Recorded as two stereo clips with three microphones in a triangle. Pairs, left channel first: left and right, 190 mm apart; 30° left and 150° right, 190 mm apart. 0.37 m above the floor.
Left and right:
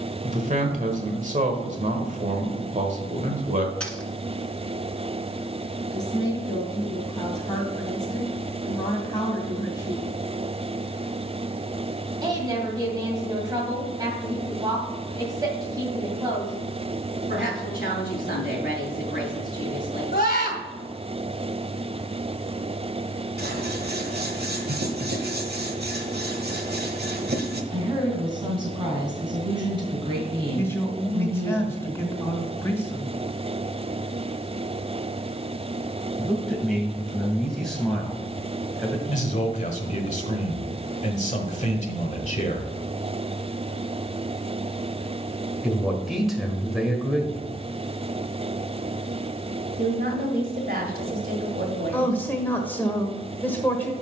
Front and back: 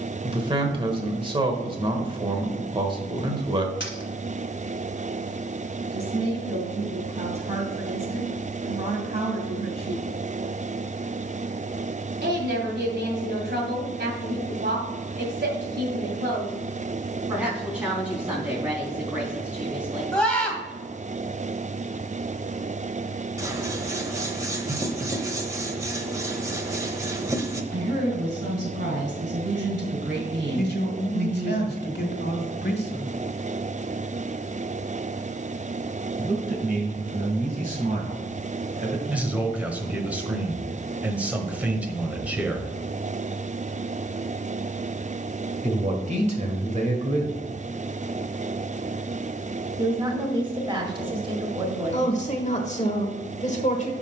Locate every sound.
0.2 s a man speaking: 100° right, 1.3 m
3.8 s a dropped coin: 5° left, 1.2 m
5.9 s a woman speaking: 160° left, 2.5 m
12.2 s a woman speaking: 155° right, 2.0 m
17.3 s a woman speaking: 125° left, 3.5 m
20.1 s a scream: 115° left, 2.5 m
23.4 s scissors: 80° right, 1.0 m
27.7 s a woman speaking: 155° right, 3 m
30.6 s a man speaking: 15° left, 1.6 m
36.2 s a man speaking: 175° left, 2 m
39.1 s a man speaking: 130° left, 1.3 m
45.6 s a man speaking: straight behind, 1.6 m
49.8 s a woman speaking: 95° right, 1.8 m
51.9 s a woman speaking: 15° left, 1.1 m